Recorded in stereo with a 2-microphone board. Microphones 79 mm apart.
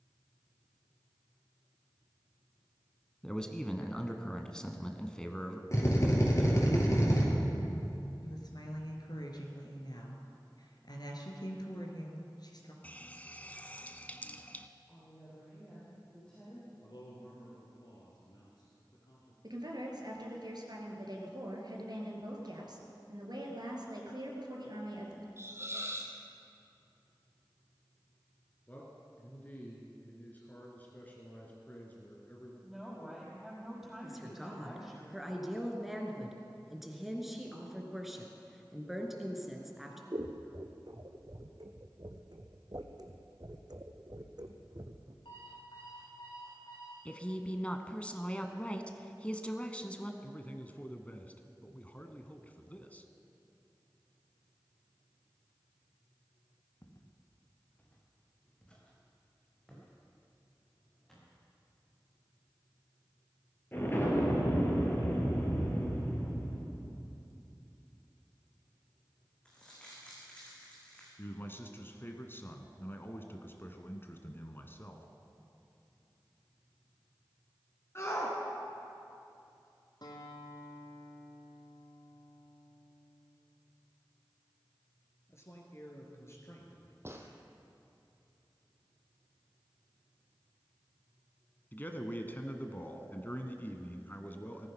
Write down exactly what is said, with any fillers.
There was even an undercurrent of sentiment in favor of He was smiling encouragingly now, and as she came toward him, she struck. On the other hand, Lieutenant. A low murmur of applause announced that the conflict. The Confederates, after vigorous fighting the day before, had abandoned both gaps, and the way at last lay clear before the army of the. Well, indeed, in his hardly specialized trades where everyone. No, I have no time for her god, bullshit. Her ideal of manhood, and to him she offered worship and burnt incense after. If he be not personally upright, his directions will. Everything is for the best, but we hardly hoped for this. He was my sister's favorite son, and I always took a special interest in him myself. A slight air of constraint. Together we attended the ball, and during the evening I was well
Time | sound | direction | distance
3.2 | a man speaking | 10° left (ahead or behind) | 1.1 m
5.7 | a drill | 40° left (ahead or behind) | 3.5 m
8.2 | a woman speaking | 60° left (ahead or behind) | 2.5 m
12.8 | a running tap | 20° left (ahead or behind) | 0.8 m
14.9 | a woman speaking | 10° left (ahead or behind) | 6 m
16.8 | a man speaking | 65° left (ahead or behind) | 3 m
19.4 | a woman speaking | 60° right (ahead or behind) | 3 m
25.4 | a hiss | 35° right (ahead or behind) | 1.9 m
28.7 | a man speaking | 20° left (ahead or behind) | 2.5 m
32.6 | a woman speaking | centre (ahead or behind) | 5.5 m
34.0 | a woman speaking | centre (ahead or behind) | 2 m
40.1 | scissors | 60° right (ahead or behind) | 1.3 m
45.2 | an alarm clock | 70° left (ahead or behind) | 6.5 m
47.0 | a woman speaking | 15° left (ahead or behind) | 1.0 m
50.2 | a man speaking | 20° left (ahead or behind) | 1.0 m
56.8 | footsteps | 35° left (ahead or behind) | 1.9 m
63.7 | an explosion | 25° left (ahead or behind) | 3 m
69.5 | crumpling | 10° left (ahead or behind) | 4.5 m
71.2 | a man speaking | 30° left (ahead or behind) | 1.2 m
78.0 | a shout | 35° left (ahead or behind) | 1.8 m
80.0 | a guitar | 55° left (ahead or behind) | 3 m
85.3 | a man speaking | 35° left (ahead or behind) | 3 m
87.0 | a gunshot | 35° right (ahead or behind) | 1.6 m
91.7 | a man speaking | 25° left (ahead or behind) | 1.1 m